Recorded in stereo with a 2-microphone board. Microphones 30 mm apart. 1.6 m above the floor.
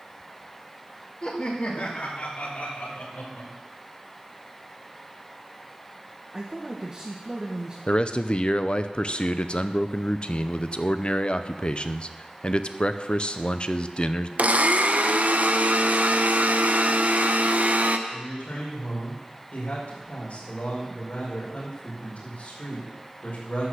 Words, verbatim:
I thought I could see floating in these... The rest of the year, life pursued its unbroken routine with its ordinary occupations and its breakfasts, lunches, dinners... When returning home, he had to pass along the rather unfrequented street which runs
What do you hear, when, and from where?
1.2 s laughter: 30° left (ahead or behind), 3 m; by 3.5 s 75° left (ahead or behind), 5 m
6.3 s a man speaking: 30° right (ahead or behind), 1.4 m
7.9 s a man speaking: 40° left (ahead or behind), 0.6 m
14.4 s a blender: 60° right (ahead or behind), 0.8 m
18.1 s a man speaking: 55° left (ahead or behind), 5.5 m